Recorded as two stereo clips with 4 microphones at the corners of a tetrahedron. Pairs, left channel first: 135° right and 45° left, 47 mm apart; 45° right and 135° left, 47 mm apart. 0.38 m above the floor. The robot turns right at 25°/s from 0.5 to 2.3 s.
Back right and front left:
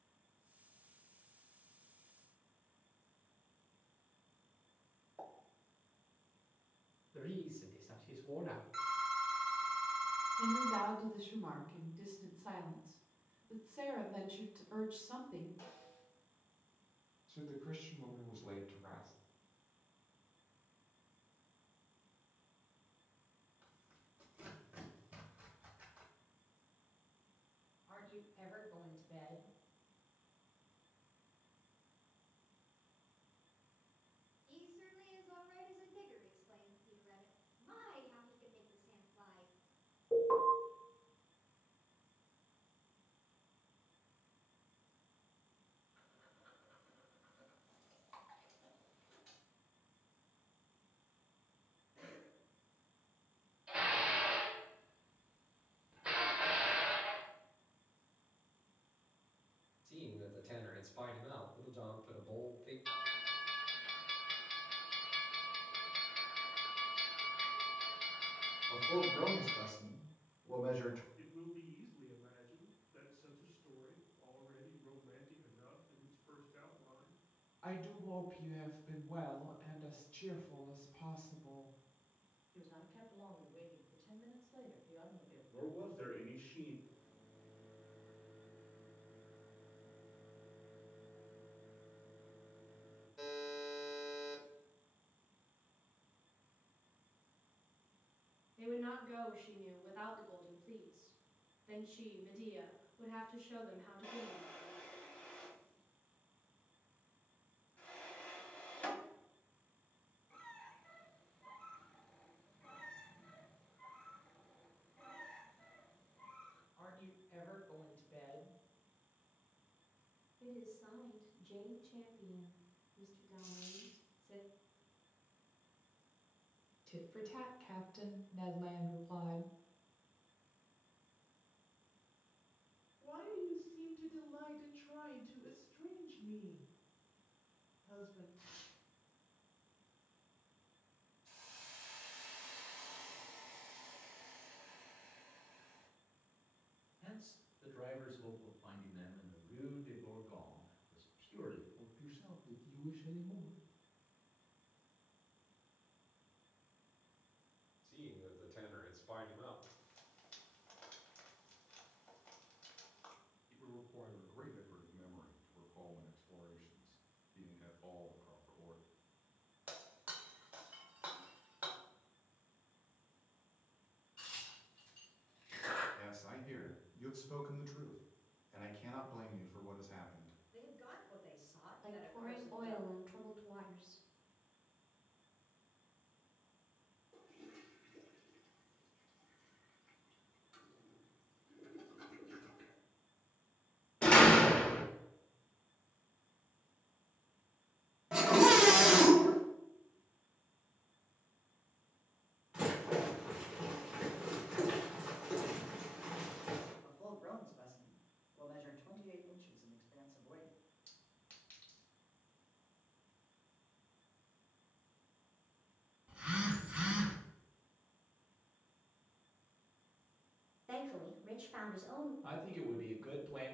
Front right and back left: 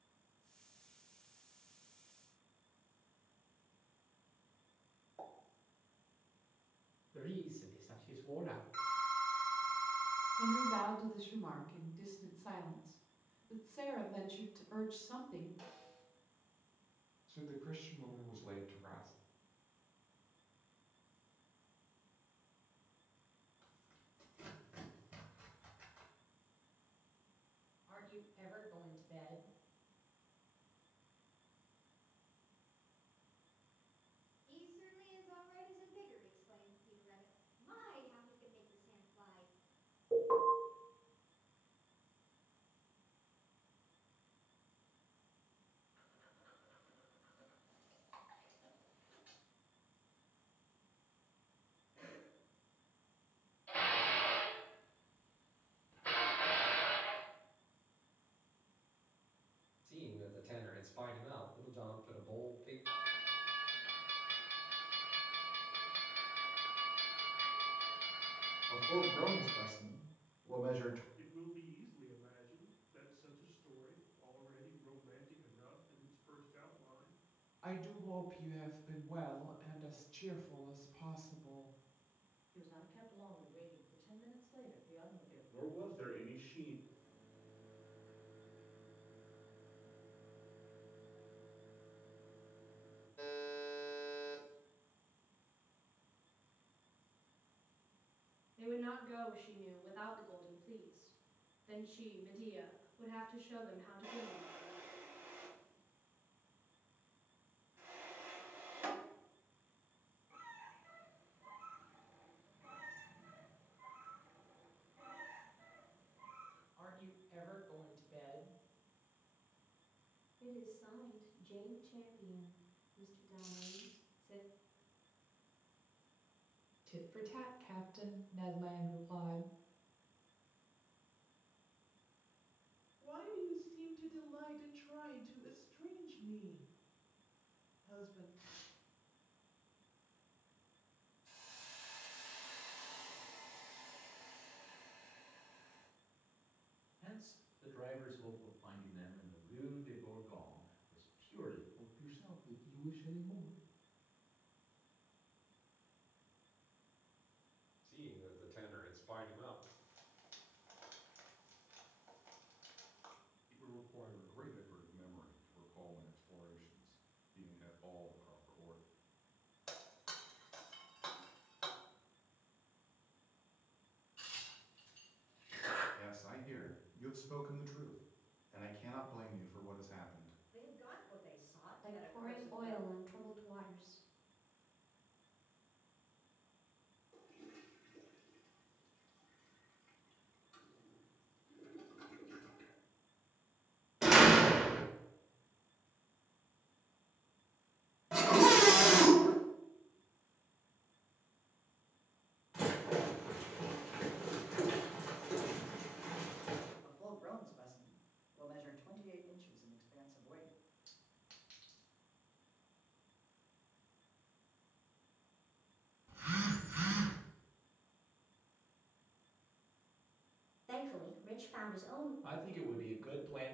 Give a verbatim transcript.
Henry bowed to this remark in distant silence, but Sarah ventured to urge something. Aren't you ever going to bed? He certainly is all right as a digger, exclaimed Peter Rabbit. My, how he can make the sand fly. Seeing that the tanner had spied him out, Little John put a bold fig... A full-grown specimen will measure... It will be easily imagined that such a story, already romantic enough in its first outline... I do hope you have been well and as cheerful as possible. He was not kept longer waiting, for ten minutes later the automobile... Nor was there any sheen... They would not go, she knew, without the Golden Fleece. Then she, Medea, would have to show them how to game. Aren't you ever going to bed? It is signed Jane Champion, Mister Dalmain, said... Tit for tat, Captain, Ned Land replied. Why do you seem to delight in trying to estrange me, husband? Hence, the driver's hope of finding them in the Rue de Bourgogne was purely... Help yourself if you wish any more. Seeing that the tanner had spied him out... It would require a great effort of memory to recall my explorations, being at all the proper order. Yes, I hear. You have spoken the truth, and I cannot blame you for what has happened. They have got what they sought. Like pouring oil on troubled waters. A full-grown specimen will measure twenty-eight inches in expansive weight. Thankfully, Rich found his own... I think it would be a good plan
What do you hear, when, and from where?
5.2 s a pop: 90° left, 1.1 m
7.1 s a man speaking: 95° right, 1.8 m
8.7 s a phone ringing: 30° right, 0.9 m
10.4 s a woman speaking: 20° left, 1.0 m
15.6 s a snare drum: 145° right, 0.8 m
17.3 s a man speaking: 85° left, 0.8 m
23.6 s tearing paper: 90° left, 1.1 m
27.9 s a woman speaking: 155° right, 0.9 m
34.5 s a woman speaking: 15° right, 1.7 m
40.1 s an alarm: 155° left, 1.5 m
46.0 s breathing: 130° left, 1.6 m
52.0 s a cough: 30° right, 1.2 m
53.7 s dishes clattering: 15° right, 0.9 m
59.9 s a man speaking: 125° left, 1.4 m
62.9 s a bell: 140° left, 0.5 m
68.7 s a man speaking: 165° left, 1.3 m
71.2 s a man speaking: straight behind, 1.6 m
77.6 s a woman speaking: 120° right, 0.8 m
82.5 s a woman speaking: 75° right, 1.7 m
85.5 s a man speaking: 90° right, 1.2 m
86.8 s a microwave: 155° left, 0.8 m
93.2 s a buzzer: 45° right, 0.6 m
98.6 s a woman speaking: 125° left, 1.5 m
104.0 s a drawer: 170° left, 0.7 m
110.3 s a squeak: 165° left, 0.5 m
116.8 s a woman speaking: 120° right, 0.9 m
120.4 s a woman speaking: 70° right, 1.0 m
123.4 s a dropped coin: 125° right, 0.5 m
126.9 s a woman speaking: 165° left, 0.8 m
133.0 s a woman speaking: 120° right, 1.0 m
138.4 s tearing paper: 95° right, 1.8 m
141.2 s a hiss: 110° right, 1.4 m
147.0 s a man speaking: 105° right, 1.4 m
151.8 s a man speaking: 5° right, 1.4 m
157.8 s a man speaking: 90° right, 1.6 m
159.6 s frying: 170° left, 0.8 m
163.5 s a man speaking: 155° right, 1.0 m
169.7 s breaking glass: 25° left, 0.5 m
174.2 s a crack: 80° right, 1.6 m
175.9 s a man speaking: 70° right, 0.8 m
180.5 s a woman speaking: 40° right, 1.0 m
181.8 s a woman speaking: 15° left, 1.2 m
187.1 s a toilet flushing: straight ahead, 1.5 m
194.0 s a door slam: 155° right, 0.5 m
198.1 s a scream: 90° left, 1.0 m
202.5 s a rattle: 65° left, 1.3 m
206.8 s a man speaking: 120° right, 1.1 m
210.9 s a clink: 175° right, 1.3 m
216.1 s a phone buzzing: 105° left, 0.5 m
220.7 s a woman speaking: 50° left, 1.0 m
222.2 s a man speaking: 65° left, 1.0 m